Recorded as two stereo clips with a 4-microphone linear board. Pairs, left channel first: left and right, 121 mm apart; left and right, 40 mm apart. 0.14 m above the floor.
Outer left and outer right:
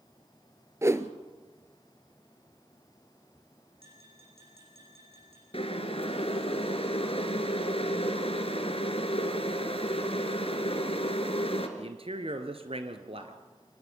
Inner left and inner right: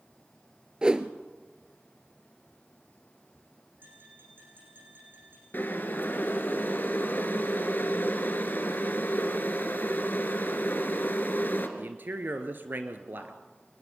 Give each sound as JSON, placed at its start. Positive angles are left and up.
{"t": 0.8, "sound": "a whoosh", "side_deg": -25, "distance_m": 0.9}
{"t": 3.8, "sound": "tapping", "side_deg": -55, "distance_m": 7.5}
{"t": 5.5, "sound": "boiling", "side_deg": 50, "distance_m": 1.9}
{"t": 11.8, "sound": "a man speaking", "side_deg": -50, "distance_m": 2.0}